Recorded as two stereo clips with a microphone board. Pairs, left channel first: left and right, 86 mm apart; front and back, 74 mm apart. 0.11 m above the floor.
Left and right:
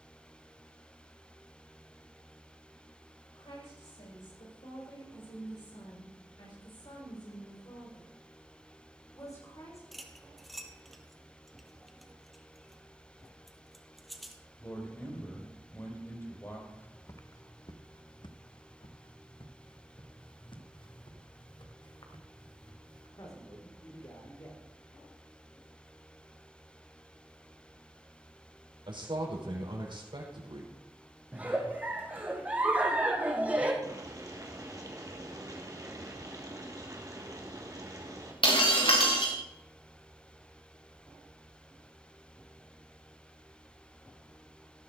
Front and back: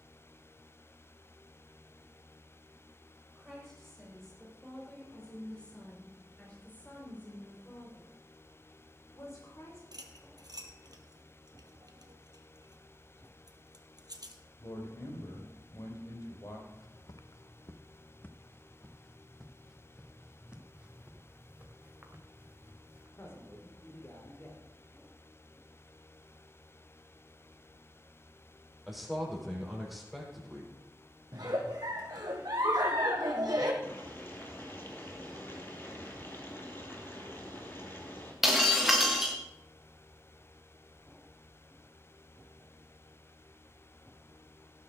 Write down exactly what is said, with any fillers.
Christ says, the Father is in the Son, and the Son is in the Father. Was Christ... Lord Amber went into wow. Presently, you got it, yeah. I saw the thing unexpectedly.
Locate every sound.
3.4 s a woman speaking: 95° left, 8 m; by 9.8 s 40° left, 7 m
9.9 s cutlery clinking: straight behind, 1.6 m
14.6 s a man speaking: 35° left, 4 m
16.7 s footsteps: 25° left, 1.1 m; by 23.1 s 120° left, 3 m
23.2 s a man speaking: 55° left, 5.5 m
28.9 s a man speaking: 90° right, 4.5 m
31.3 s a giggle: 160° right, 2.5 m
33.8 s boiling: 50° right, 3 m
38.4 s breaking glass: 95° left, 3.5 m